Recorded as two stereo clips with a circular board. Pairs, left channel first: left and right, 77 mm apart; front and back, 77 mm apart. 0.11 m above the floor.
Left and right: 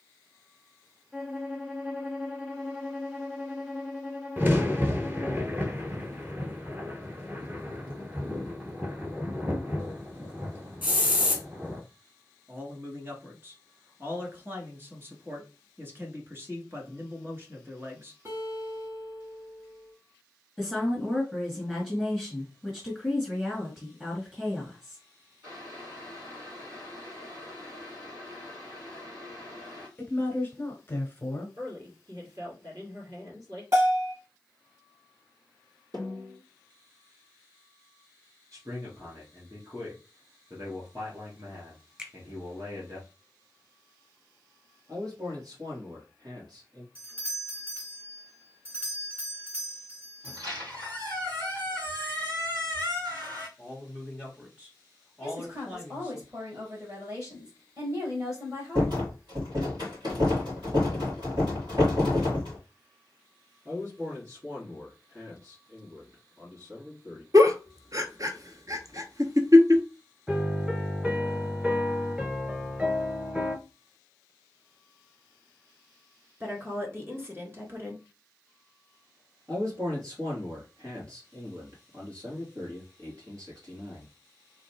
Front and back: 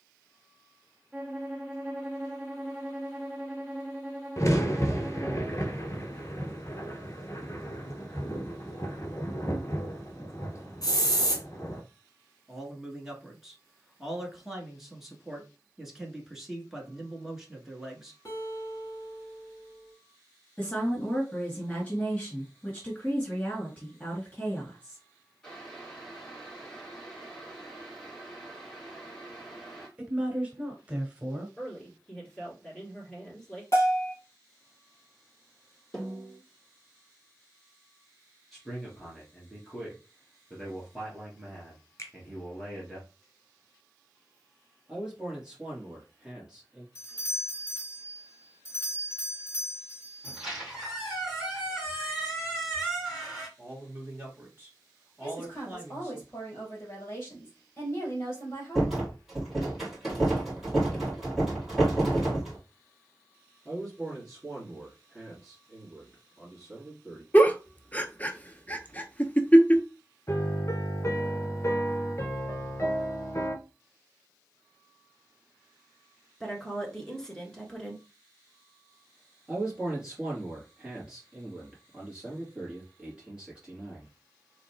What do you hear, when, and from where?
1.1 s a violin: 140° right, 0.9 m
4.4 s a crack: 35° right, 0.8 m
10.8 s a hiss: 25° right, 1.4 m
12.5 s a man speaking: 100° right, 1.1 m
18.2 s a guitar: 45° right, 2.5 m
20.6 s a woman speaking: 15° right, 1.6 m
25.4 s boiling: 80° right, 3.5 m
30.0 s a woman speaking: 120° left, 1.2 m
31.6 s a man speaking: 80° right, 3 m
33.7 s a bell: 45° right, 2.5 m
35.9 s a snare drum: 75° right, 3 m
38.5 s a man speaking: 90° right, 1.7 m
42.0 s a finger snap: 20° right, 1.4 m
44.9 s a man speaking: 100° right, 2.5 m
47.0 s a doorbell: 50° right, 3.5 m
50.2 s a squeak: 95° right, 3 m
53.6 s a man speaking: 155° right, 1.8 m
55.2 s a woman speaking: 55° right, 3 m
58.8 s a rattle: 90° right, 3.5 m
63.6 s a man speaking: 100° right, 2 m
67.3 s a giggle: 65° right, 0.6 m
70.3 s a piano: 20° right, 0.7 m
76.4 s a woman speaking: 75° right, 1.4 m
79.5 s a man speaking: 105° right, 2.5 m